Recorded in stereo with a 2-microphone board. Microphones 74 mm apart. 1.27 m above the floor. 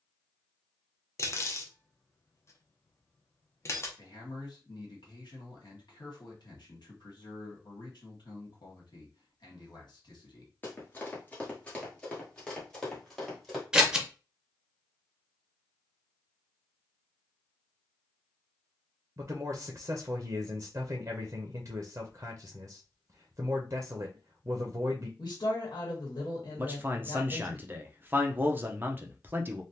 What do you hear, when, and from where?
1.2 s cutlery clinking: 40° left (ahead or behind), 0.7 m
4.0 s a man speaking: 75° left (ahead or behind), 1.4 m
10.6 s running footsteps: 25° left (ahead or behind), 1.3 m; by 13.6 s centre (ahead or behind), 2 m
13.7 s scissors: 10° right (ahead or behind), 0.6 m
19.2 s a man speaking: 40° right (ahead or behind), 0.6 m
25.2 s a woman speaking: 85° left, 1.2 m
26.6 s a man speaking: 30° right (ahead or behind), 0.7 m